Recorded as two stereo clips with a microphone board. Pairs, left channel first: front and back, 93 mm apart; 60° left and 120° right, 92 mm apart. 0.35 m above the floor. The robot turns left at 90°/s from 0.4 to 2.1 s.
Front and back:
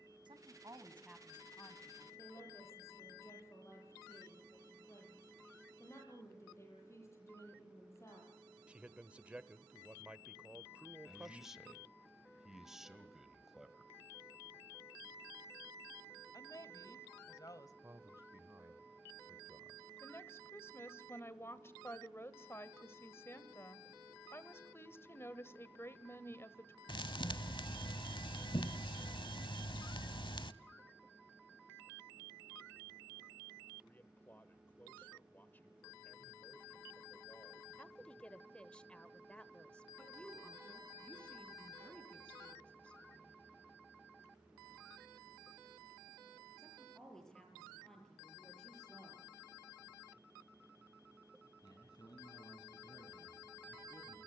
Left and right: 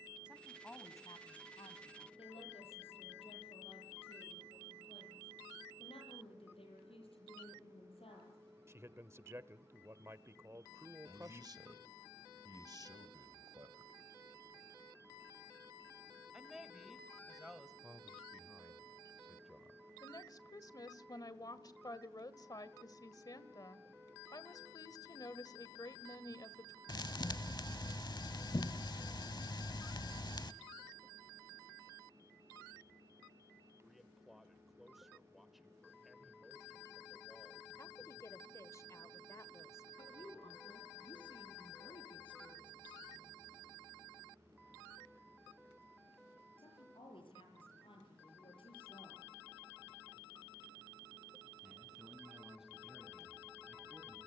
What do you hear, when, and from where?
0.2 s a woman speaking: 165° left, 2.5 m; by 2.1 s 10° left, 2.5 m
2.2 s a woman speaking: 60° left, 9 m
8.7 s a man speaking: 120° right, 0.9 m
11.1 s a man speaking: 95° right, 2.0 m
16.3 s a woman speaking: 35° right, 1.6 m
17.8 s a man speaking: 160° left, 1.3 m
20.0 s a woman speaking: 50° left, 1.5 m
26.9 s a thud: 25° left, 0.9 m
33.8 s a man speaking: 35° right, 1.0 m
37.8 s a woman speaking: 70° left, 1.0 m
40.0 s a woman speaking: 80° left, 4 m
46.6 s a woman speaking: 85° left, 8 m
51.6 s a man speaking: 35° right, 4 m